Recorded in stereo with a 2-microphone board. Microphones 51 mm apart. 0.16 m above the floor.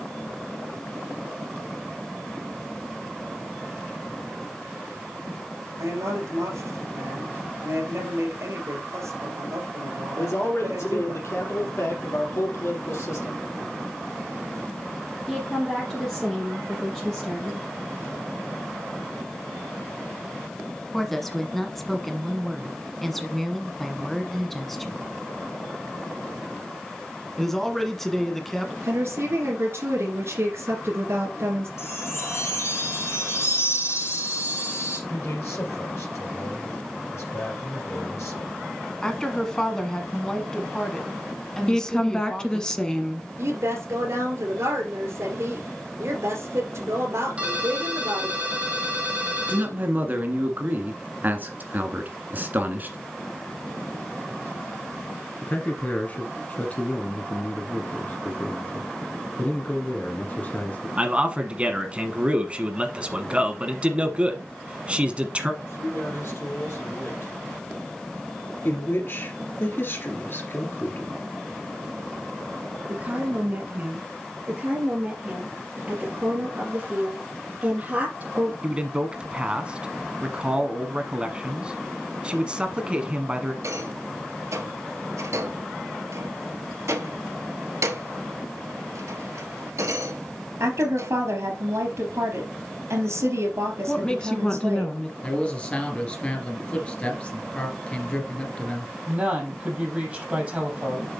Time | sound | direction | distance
5.8 | a woman speaking | 70° right (ahead or behind) | 3 m
10.2 | a man speaking | 60° left (ahead or behind) | 4 m
15.3 | a woman speaking | 5° left (ahead or behind) | 3.5 m
20.9 | a woman speaking | 5° left (ahead or behind) | 1.1 m
27.4 | a man speaking | 5° left (ahead or behind) | 1.2 m
28.8 | a woman speaking | 55° right (ahead or behind) | 2.5 m
31.8 | a chime | 60° left (ahead or behind) | 3.5 m
35.1 | a man speaking | 60° left (ahead or behind) | 4.5 m
39.0 | a woman speaking | 15° left (ahead or behind) | 1.2 m
41.7 | a woman speaking | 15° left (ahead or behind) | 1.2 m
43.4 | a woman speaking | 65° right (ahead or behind) | 2.5 m
47.4 | a ringtone | 25° right (ahead or behind) | 3 m
49.5 | a man speaking | 35° right (ahead or behind) | 1.6 m
55.4 | a man speaking | 30° left (ahead or behind) | 1.2 m
61.0 | a man speaking | 25° right (ahead or behind) | 1.2 m
65.6 | a man speaking | 50° left (ahead or behind) | 4.5 m
68.6 | a woman speaking | 45° left (ahead or behind) | 2.5 m
72.9 | a woman speaking | 30° right (ahead or behind) | 1.4 m
74.5 | a woman speaking | 25° right (ahead or behind) | 3.5 m
78.6 | a man speaking | 20° right (ahead or behind) | 1.1 m
83.6 | a rattle | 70° right (ahead or behind) | 1.0 m
90.6 | a woman speaking | 65° right (ahead or behind) | 3 m
93.9 | a woman speaking | 15° left (ahead or behind) | 1.3 m
95.2 | a man speaking | 20° left (ahead or behind) | 2.5 m
99.1 | a woman speaking | 25° right (ahead or behind) | 4.5 m